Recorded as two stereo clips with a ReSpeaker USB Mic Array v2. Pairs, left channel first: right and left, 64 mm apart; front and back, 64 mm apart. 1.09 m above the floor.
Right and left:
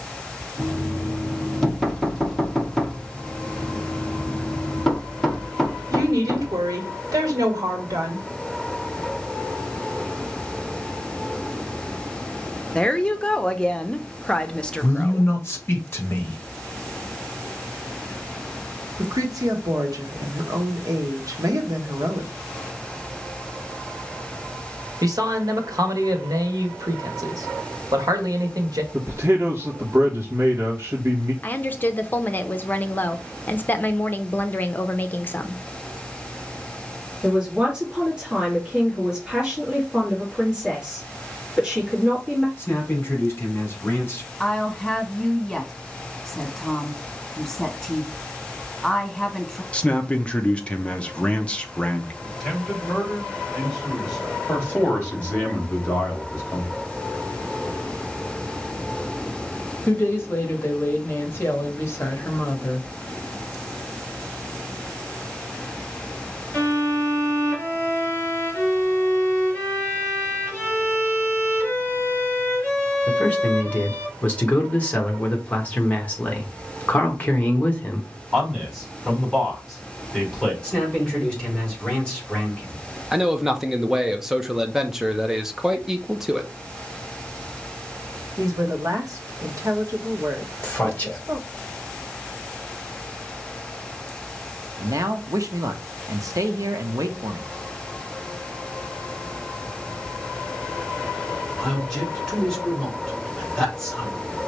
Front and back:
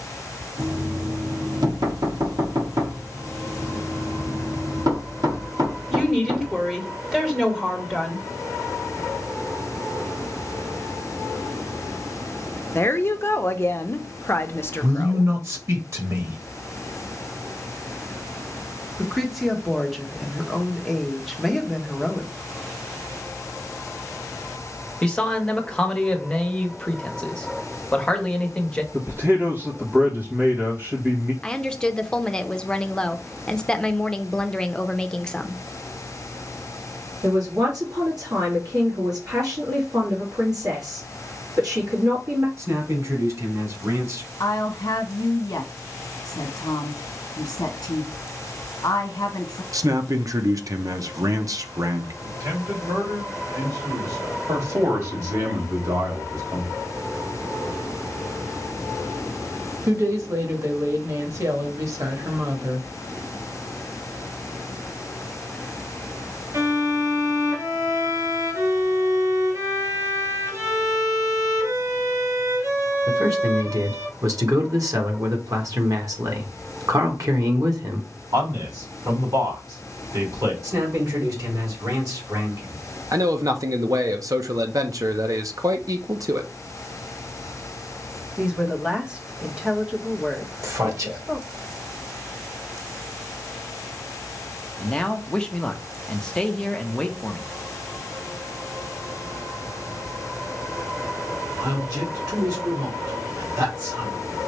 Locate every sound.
0.6 s knocking: 175° right, 1.6 m
5.9 s a woman speaking: 100° left, 1.9 m
12.8 s a woman speaking: 25° right, 0.7 m
14.8 s a man speaking: 140° right, 1.2 m
19.0 s a woman speaking: 90° left, 1.2 m
25.0 s a man speaking: 75° left, 1.2 m
28.9 s a man speaking: 130° left, 1.5 m
31.4 s a woman speaking: 65° right, 0.6 m
37.2 s a man speaking: 165° left, 2 m
42.6 s a man speaking: 150° right, 2.5 m
44.4 s a woman speaking: 10° right, 1.1 m
49.7 s a man speaking: 160° right, 0.7 m
52.2 s a man speaking: 170° right, 2.5 m
54.5 s a man speaking: 155° right, 2 m
59.9 s a woman speaking: 145° right, 1.2 m
66.5 s a violin: 155° right, 4 m
73.1 s a man speaking: 155° right, 1.2 m
78.3 s a man speaking: straight behind, 4 m
80.6 s a man speaking: 165° right, 3.5 m
83.1 s a man speaking: 170° left, 0.8 m
88.4 s a woman speaking: 105° left, 1.4 m
90.6 s a man speaking: 155° right, 1.4 m
94.8 s a man speaking: 75° left, 0.9 m
101.6 s a man speaking: 170° right, 3 m